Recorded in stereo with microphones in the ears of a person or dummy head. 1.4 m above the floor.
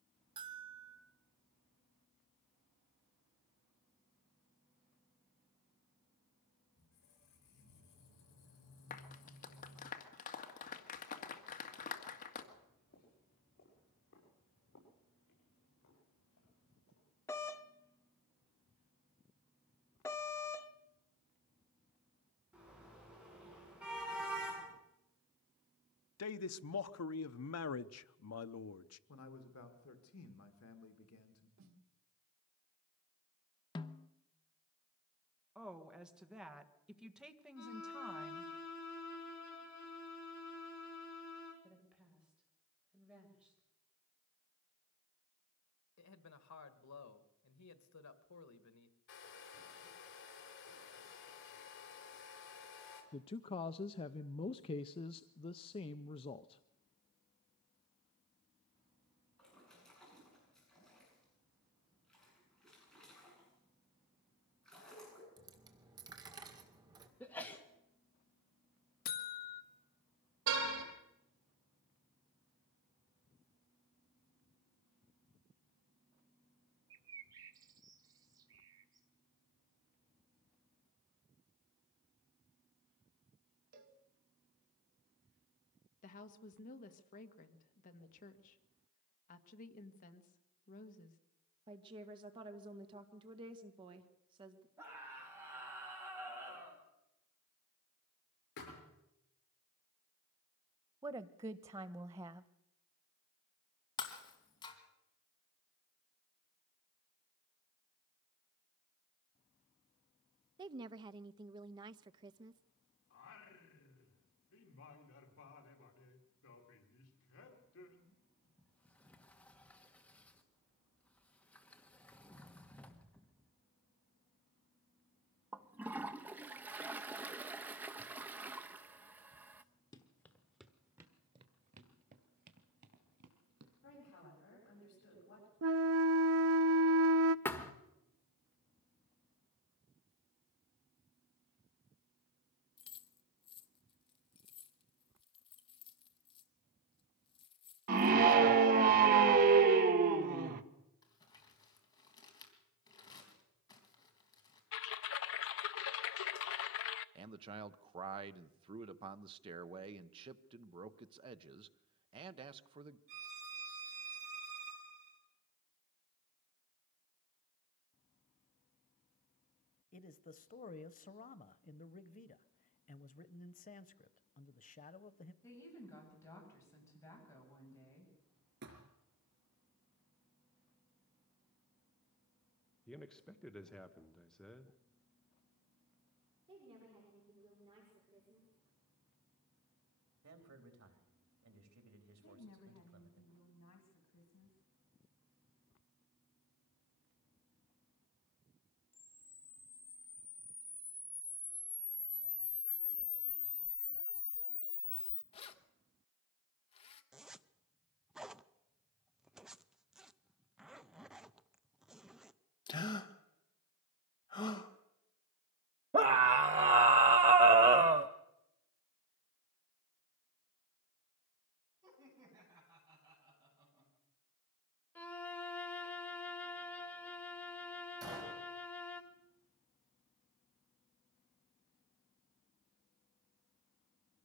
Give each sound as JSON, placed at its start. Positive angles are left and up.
{"t": 0.4, "sound": "a bell", "side_deg": -30, "distance_m": 2.5}
{"t": 6.8, "sound": "a squeak", "side_deg": 65, "distance_m": 8.0}
{"t": 8.9, "sound": "a clap", "side_deg": 45, "distance_m": 1.9}
{"t": 12.5, "sound": "footsteps", "side_deg": 45, "distance_m": 7.0}
{"t": 17.3, "sound": "a doorbell", "side_deg": 10, "distance_m": 0.9}
{"t": 22.5, "sound": "a car horn", "side_deg": -10, "distance_m": 8.5}
{"t": 26.2, "sound": "a man speaking", "side_deg": 75, "distance_m": 0.7}
{"t": 29.1, "sound": "a man speaking", "side_deg": 80, "distance_m": 1.9}
{"t": 31.6, "sound": "a snare drum", "side_deg": -80, "distance_m": 2.0}
{"t": 33.8, "sound": "a snare drum", "side_deg": 25, "distance_m": 0.7}
{"t": 35.5, "sound": "a woman speaking", "side_deg": -5, "distance_m": 1.5}
{"t": 37.6, "sound": "a violin", "side_deg": 85, "distance_m": 4.0}
{"t": 41.6, "sound": "a woman speaking", "side_deg": -10, "distance_m": 6.0}
{"t": 46.0, "sound": "a man speaking", "side_deg": 90, "distance_m": 1.6}
{"t": 49.1, "sound": "a hair dryer", "side_deg": 65, "distance_m": 4.0}
{"t": 53.1, "sound": "a man speaking", "side_deg": 25, "distance_m": 0.5}
{"t": 59.4, "sound": "a splash", "side_deg": 0, "distance_m": 8.5}
{"t": 65.4, "sound": "a dropped coin", "side_deg": -20, "distance_m": 2.0}
{"t": 67.2, "sound": "a sneeze", "side_deg": 10, "distance_m": 2.5}
{"t": 69.0, "sound": "a buzzer", "side_deg": 45, "distance_m": 1.5}
{"t": 70.5, "sound": "a car horn", "side_deg": -70, "distance_m": 4.5}
{"t": 76.9, "sound": "a bird", "side_deg": -20, "distance_m": 0.9}
{"t": 83.7, "sound": "a cowbell", "side_deg": -45, "distance_m": 2.0}
{"t": 86.0, "sound": "a woman speaking", "side_deg": 40, "distance_m": 1.7}
{"t": 91.7, "sound": "a woman speaking", "side_deg": -25, "distance_m": 1.9}
{"t": 94.8, "sound": "a scream", "side_deg": -15, "distance_m": 9.5}
{"t": 98.6, "sound": "a thud", "side_deg": 60, "distance_m": 8.0}
{"t": 101.0, "sound": "a woman speaking", "side_deg": -15, "distance_m": 0.7}
{"t": 104.0, "sound": "breaking glass", "side_deg": 20, "distance_m": 2.5}
{"t": 110.6, "sound": "a woman speaking", "side_deg": -25, "distance_m": 0.6}
{"t": 113.1, "sound": "singing", "side_deg": 70, "distance_m": 2.5}
{"t": 118.6, "sound": "a sliding door", "side_deg": 5, "distance_m": 1.6}
{"t": 125.5, "sound": "a toilet flushing", "side_deg": -10, "distance_m": 0.7}
{"t": 129.9, "sound": "running footsteps", "side_deg": 20, "distance_m": 1.4}
{"t": 133.8, "sound": "a woman speaking", "side_deg": 60, "distance_m": 9.0}
{"t": 135.6, "sound": "a flute", "side_deg": -65, "distance_m": 0.6}
{"t": 137.4, "sound": "a thud", "side_deg": 10, "distance_m": 1.5}
{"t": 142.8, "sound": "keys jangling", "side_deg": 30, "distance_m": 0.8}
{"t": 147.9, "sound": "a scream", "side_deg": -50, "distance_m": 1.4}
{"t": 151.0, "sound": "crumpling", "side_deg": 20, "distance_m": 3.5}
{"t": 154.7, "sound": "typing on a keyboard", "side_deg": 65, "distance_m": 0.6}
{"t": 157.2, "sound": "a man speaking", "side_deg": -30, "distance_m": 0.7}
{"t": 163.1, "sound": "a violin", "side_deg": -45, "distance_m": 7.5}
{"t": 169.9, "sound": "a man speaking", "side_deg": 35, "distance_m": 0.7}
{"t": 175.4, "sound": "a woman speaking", "side_deg": 15, "distance_m": 7.5}
{"t": 178.6, "sound": "a thud", "side_deg": -55, "distance_m": 3.0}
{"t": 182.9, "sound": "a man speaking", "side_deg": 0, "distance_m": 0.9}
{"t": 186.5, "sound": "a woman speaking", "side_deg": -30, "distance_m": 5.5}
{"t": 190.2, "sound": "a man speaking", "side_deg": -85, "distance_m": 3.5}
{"t": 192.2, "sound": "a woman speaking", "side_deg": 85, "distance_m": 2.5}
{"t": 198.9, "sound": "a camera shutter", "side_deg": 10, "distance_m": 2.5}
{"t": 205.3, "sound": "keys jangling", "side_deg": 30, "distance_m": 1.0}
{"t": 207.1, "sound": "a zipper", "side_deg": -5, "distance_m": 0.5}
{"t": 212.7, "sound": "a gasp", "side_deg": 25, "distance_m": 1.3}
{"t": 215.9, "sound": "a scream", "side_deg": -25, "distance_m": 0.7}
{"t": 221.8, "sound": "laughter", "side_deg": -20, "distance_m": 10.0}
{"t": 224.9, "sound": "a violin", "side_deg": 10, "distance_m": 1.6}
{"t": 228.0, "sound": "a gunshot", "side_deg": -25, "distance_m": 4.5}